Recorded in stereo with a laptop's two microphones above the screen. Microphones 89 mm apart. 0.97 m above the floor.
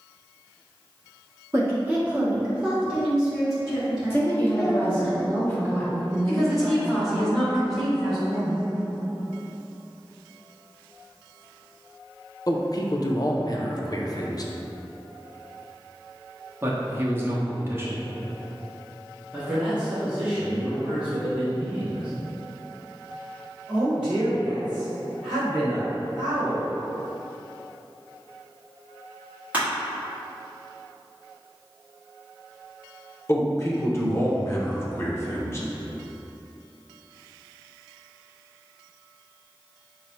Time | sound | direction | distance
1.5 | a woman speaking | 30° right (ahead or behind) | 1.0 m
4.1 | a woman speaking | 25° left (ahead or behind) | 1.5 m
6.3 | a woman speaking | centre (ahead or behind) | 1.9 m
12.5 | a man speaking | 45° left (ahead or behind) | 0.5 m
16.6 | a man speaking | 25° right (ahead or behind) | 0.9 m
19.3 | a man speaking | 15° right (ahead or behind) | 0.9 m
23.7 | a man speaking | 10° right (ahead or behind) | 1.6 m
29.5 | crushing | 15° right (ahead or behind) | 1.2 m
33.3 | a man speaking | 30° left (ahead or behind) | 0.7 m